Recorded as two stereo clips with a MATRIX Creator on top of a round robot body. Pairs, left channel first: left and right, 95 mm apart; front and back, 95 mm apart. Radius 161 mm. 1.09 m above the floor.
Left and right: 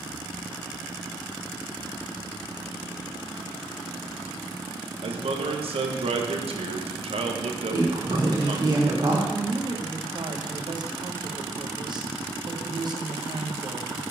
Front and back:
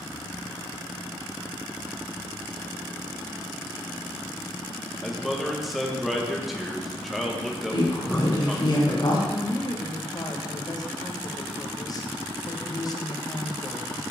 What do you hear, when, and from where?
5.0 s a man speaking: 90° right, 1.4 m
7.7 s a woman speaking: 45° right, 3 m
9.3 s a woman speaking: 50° right, 1.4 m